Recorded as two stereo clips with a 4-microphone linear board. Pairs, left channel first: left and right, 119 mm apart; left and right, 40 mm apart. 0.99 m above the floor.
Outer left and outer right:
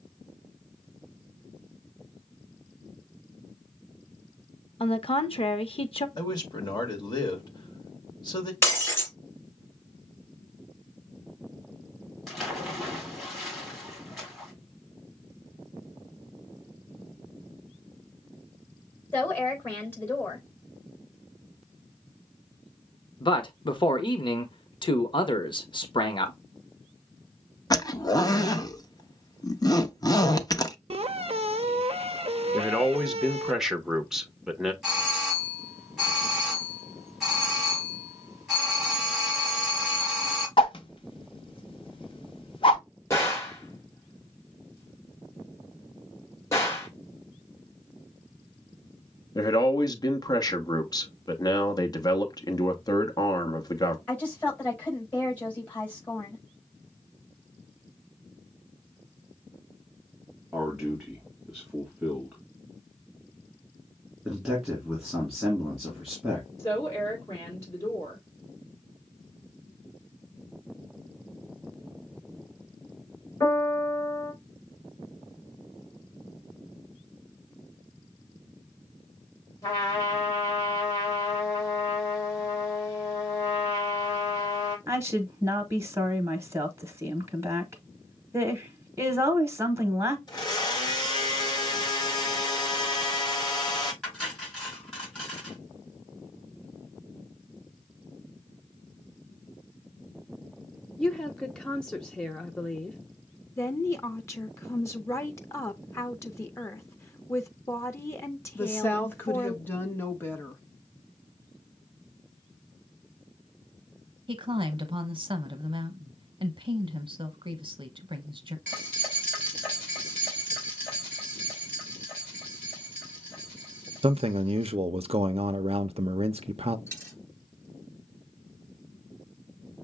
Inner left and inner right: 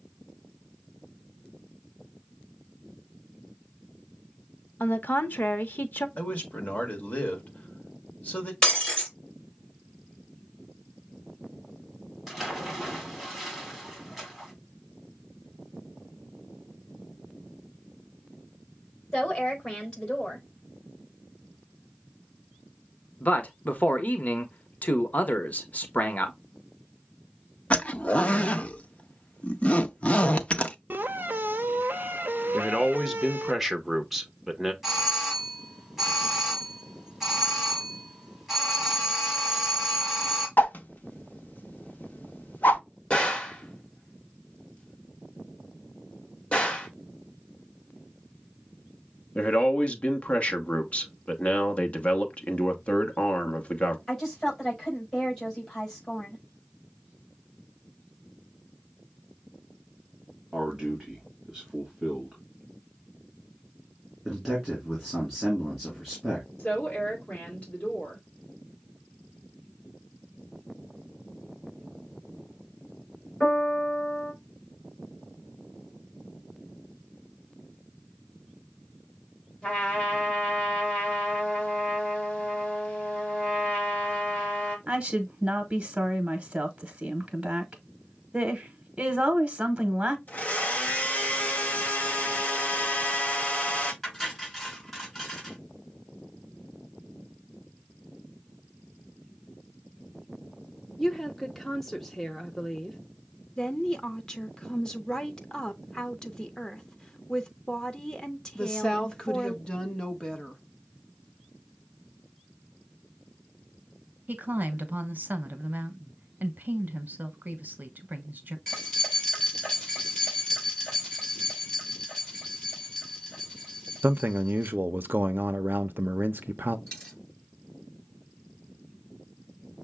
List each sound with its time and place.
4.8 s a woman speaking: 50° left (ahead or behind), 0.7 m
6.2 s a man speaking: 35° left (ahead or behind), 1.6 m
8.6 s breaking glass: 20° left (ahead or behind), 3 m
12.3 s a splash: centre (ahead or behind), 2.5 m
19.1 s a woman speaking: 15° left (ahead or behind), 3.5 m
23.2 s a man speaking: 45° left (ahead or behind), 1.0 m
27.7 s a zipper: 35° left (ahead or behind), 0.6 m
30.9 s a squeak: 55° right (ahead or behind), 0.5 m
32.5 s a man speaking: 5° right (ahead or behind), 0.9 m
34.8 s a doorbell: 5° right (ahead or behind), 2 m
40.6 s a whoosh: 45° left (ahead or behind), 0.7 m
43.1 s a gunshot: 25° left (ahead or behind), 2.5 m
49.4 s a man speaking: 35° left (ahead or behind), 1.0 m
54.1 s a woman speaking: 15° left (ahead or behind), 4 m
60.5 s a man speaking: 5° right (ahead or behind), 1.8 m
64.2 s a man speaking: centre (ahead or behind), 2.5 m
66.6 s a woman speaking: 25° left (ahead or behind), 1.9 m
73.4 s a piano: 25° left (ahead or behind), 4 m
79.6 s a trumpet: 25° left (ahead or behind), 2 m
84.9 s a woman speaking: 25° right (ahead or behind), 0.9 m
90.3 s a blender: 35° left (ahead or behind), 1.3 m
94.0 s cutlery clinking: 5° left (ahead or behind), 4 m
101.0 s a woman speaking: 5° left (ahead or behind), 0.6 m
103.6 s a woman speaking: 25° left (ahead or behind), 0.5 m
108.5 s a woman speaking: 20° left (ahead or behind), 1.1 m
114.3 s a woman speaking: 45° right (ahead or behind), 1.0 m
118.7 s keys jangling: 10° left (ahead or behind), 4 m
124.0 s a man speaking: 60° right (ahead or behind), 0.6 m
126.9 s a dropped coin: 20° left (ahead or behind), 5 m